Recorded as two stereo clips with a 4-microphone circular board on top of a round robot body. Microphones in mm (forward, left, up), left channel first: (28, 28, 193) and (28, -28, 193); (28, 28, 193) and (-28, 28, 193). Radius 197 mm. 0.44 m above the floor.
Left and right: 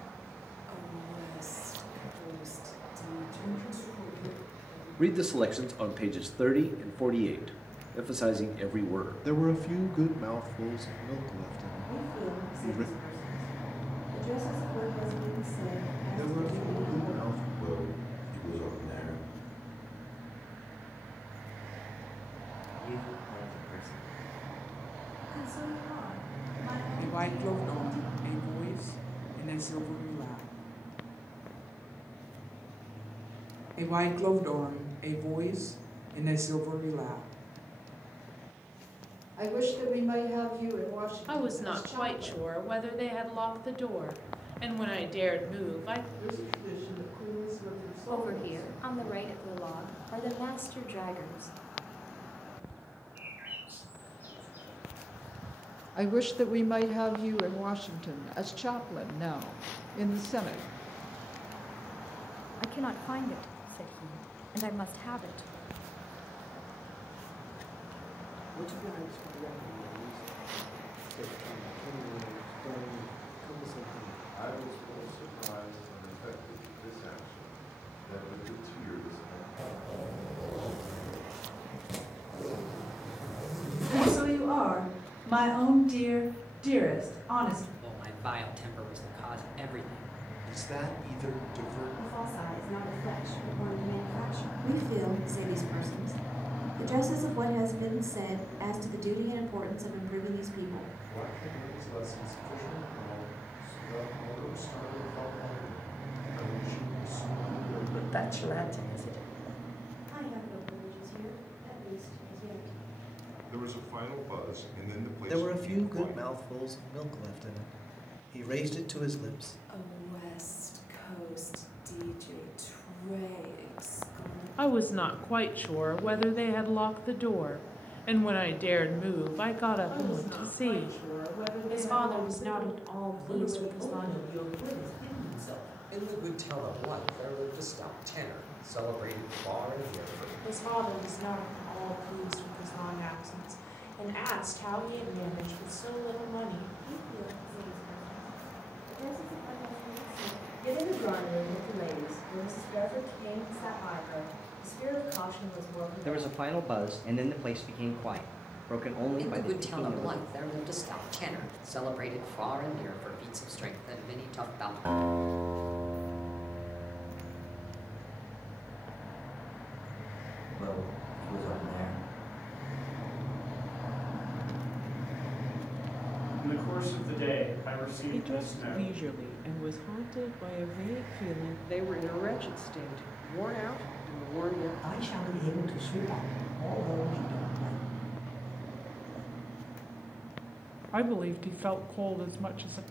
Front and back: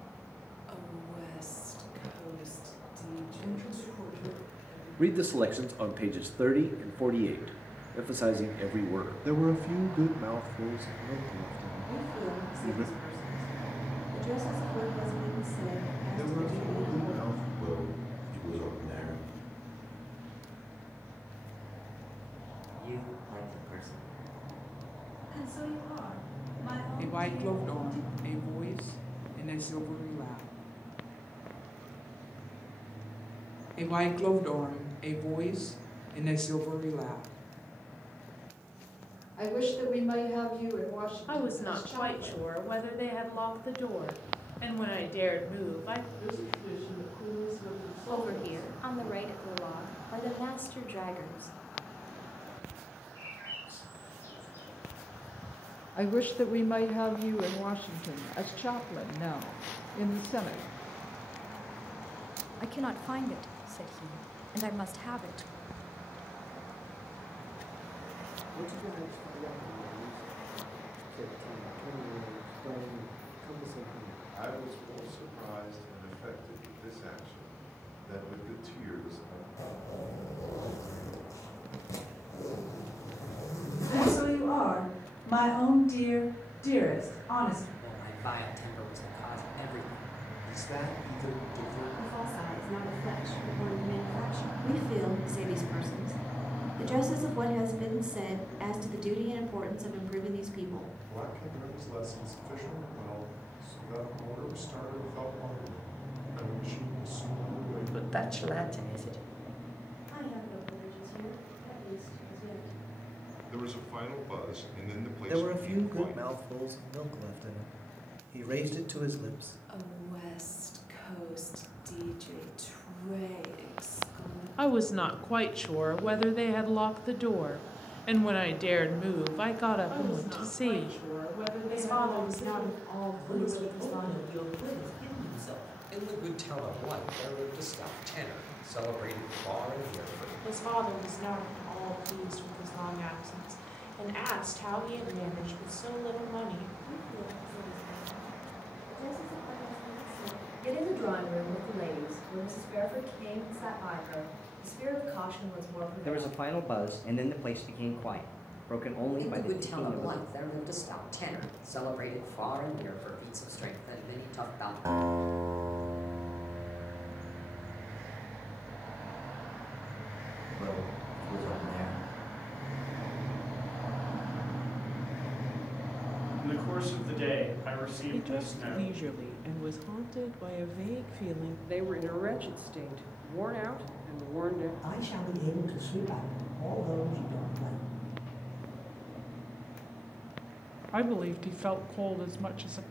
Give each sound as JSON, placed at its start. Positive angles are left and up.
{"t": 0.7, "sound": "a woman speaking", "azimuth_deg": -85, "distance_m": 1.3}
{"t": 3.3, "sound": "a woman speaking", "azimuth_deg": 85, "distance_m": 5.5}
{"t": 5.0, "sound": "a man speaking", "azimuth_deg": -160, "distance_m": 0.9}
{"t": 9.2, "sound": "a man speaking", "azimuth_deg": 165, "distance_m": 0.9}
{"t": 11.8, "sound": "a woman speaking", "azimuth_deg": 90, "distance_m": 5.0}
{"t": 16.2, "sound": "a man speaking", "azimuth_deg": -80, "distance_m": 2.5}
{"t": 17.6, "sound": "a man speaking", "azimuth_deg": 100, "distance_m": 3.5}
{"t": 22.8, "sound": "a man speaking", "azimuth_deg": 130, "distance_m": 2.0}
{"t": 25.3, "sound": "a woman speaking", "azimuth_deg": -70, "distance_m": 4.0}
{"t": 27.0, "sound": "a woman speaking", "azimuth_deg": 55, "distance_m": 1.1}
{"t": 33.8, "sound": "a woman speaking", "azimuth_deg": -75, "distance_m": 1.5}
{"t": 39.4, "sound": "a woman speaking", "azimuth_deg": -65, "distance_m": 3.0}
{"t": 41.3, "sound": "a woman speaking", "azimuth_deg": 0, "distance_m": 1.6}
{"t": 46.2, "sound": "a woman speaking", "azimuth_deg": -50, "distance_m": 2.5}
{"t": 48.1, "sound": "a woman speaking", "azimuth_deg": 50, "distance_m": 1.7}
{"t": 53.1, "sound": "a bird", "azimuth_deg": -40, "distance_m": 3.0}
{"t": 56.0, "sound": "a woman speaking", "azimuth_deg": 10, "distance_m": 0.7}
{"t": 62.6, "sound": "a woman speaking", "azimuth_deg": 95, "distance_m": 0.8}
{"t": 68.5, "sound": "a man speaking", "azimuth_deg": 160, "distance_m": 1.2}
{"t": 74.3, "sound": "a man speaking", "azimuth_deg": 95, "distance_m": 3.5}
{"t": 79.6, "sound": "a zipper", "azimuth_deg": 0, "distance_m": 1.7}
{"t": 83.9, "sound": "a woman speaking", "azimuth_deg": -15, "distance_m": 1.9}
{"t": 87.8, "sound": "a man speaking", "azimuth_deg": -20, "distance_m": 2.0}
{"t": 90.5, "sound": "a woman speaking", "azimuth_deg": 0, "distance_m": 2.5}
{"t": 92.0, "sound": "a woman speaking", "azimuth_deg": 60, "distance_m": 4.0}
{"t": 94.6, "sound": "a woman speaking", "azimuth_deg": -105, "distance_m": 1.8}
{"t": 101.1, "sound": "a man speaking", "azimuth_deg": 95, "distance_m": 6.0}
{"t": 107.9, "sound": "a man speaking", "azimuth_deg": 75, "distance_m": 2.0}
{"t": 110.1, "sound": "a woman speaking", "azimuth_deg": -45, "distance_m": 2.5}
{"t": 113.5, "sound": "a man speaking", "azimuth_deg": -100, "distance_m": 2.0}
{"t": 115.3, "sound": "a man speaking", "azimuth_deg": 165, "distance_m": 1.4}
{"t": 119.7, "sound": "a woman speaking", "azimuth_deg": 75, "distance_m": 1.6}
{"t": 124.6, "sound": "a woman speaking", "azimuth_deg": 70, "distance_m": 0.9}
{"t": 129.9, "sound": "a woman speaking", "azimuth_deg": 105, "distance_m": 4.5}
{"t": 131.7, "sound": "a woman speaking", "azimuth_deg": -10, "distance_m": 2.0}
{"t": 133.1, "sound": "a man speaking", "azimuth_deg": 95, "distance_m": 5.5}
{"t": 135.9, "sound": "a man speaking", "azimuth_deg": -90, "distance_m": 2.0}
{"t": 140.4, "sound": "a woman speaking", "azimuth_deg": 70, "distance_m": 2.5}
{"t": 146.8, "sound": "a woman speaking", "azimuth_deg": -30, "distance_m": 1.6}
{"t": 150.6, "sound": "a woman speaking", "azimuth_deg": 115, "distance_m": 4.0}
{"t": 156.1, "sound": "a man speaking", "azimuth_deg": -30, "distance_m": 0.9}
{"t": 159.2, "sound": "a man speaking", "azimuth_deg": -5, "distance_m": 2.0}
{"t": 164.8, "sound": "a guitar", "azimuth_deg": -145, "distance_m": 0.9}
{"t": 170.6, "sound": "a man speaking", "azimuth_deg": 70, "distance_m": 3.5}
{"t": 176.4, "sound": "a man speaking", "azimuth_deg": 100, "distance_m": 5.5}
{"t": 178.1, "sound": "a woman speaking", "azimuth_deg": -130, "distance_m": 0.9}
{"t": 181.7, "sound": "a woman speaking", "azimuth_deg": 145, "distance_m": 1.1}
{"t": 184.8, "sound": "a man speaking", "azimuth_deg": 15, "distance_m": 3.5}
{"t": 190.9, "sound": "a woman speaking", "azimuth_deg": -125, "distance_m": 0.8}